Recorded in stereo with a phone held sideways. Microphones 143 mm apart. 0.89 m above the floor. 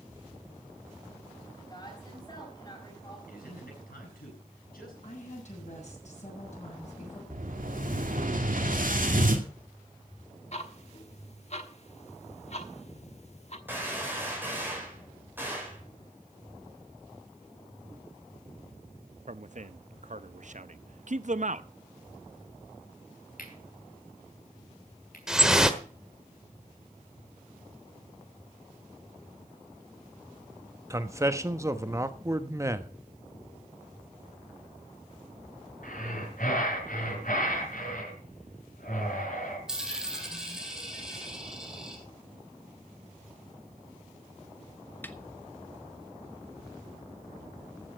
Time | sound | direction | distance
1.6 | a woman speaking | 30° left (ahead or behind) | 4 m
3.3 | a man speaking | 85° left | 7.5 m
5.0 | a woman speaking | 55° left (ahead or behind) | 7 m
7.3 | an explosion | 70° right (ahead or behind) | 1.9 m
10.5 | ticking | 50° left (ahead or behind) | 1.2 m
13.7 | a gunshot | 15° right (ahead or behind) | 4.5 m
19.3 | a man speaking | 55° right (ahead or behind) | 0.7 m
23.4 | cutlery clinking | 85° left | 4 m
25.3 | dripping | 5° right (ahead or behind) | 1.2 m
30.9 | a man speaking | 20° right (ahead or behind) | 1.0 m
35.8 | breathing | 65° left (ahead or behind) | 4.5 m
39.7 | a dropped coin | 5° right (ahead or behind) | 3.5 m
45.0 | a snare drum | 15° left (ahead or behind) | 0.8 m